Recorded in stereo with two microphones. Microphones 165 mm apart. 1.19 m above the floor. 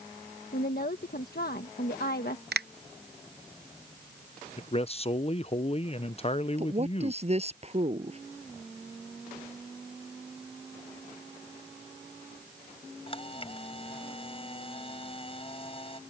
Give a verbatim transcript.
When the nose becomes dry and the eye rests. It rests solely, wholly, and entirely but with what you. What does this prove?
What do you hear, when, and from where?
0.5 s a woman speaking: 70° left (ahead or behind)
2.5 s a finger snap: 80° right
4.6 s a man speaking: 40° left (ahead or behind)
6.6 s a woman speaking: 40° right (ahead or behind)
13.1 s a camera shutter: 35° left (ahead or behind)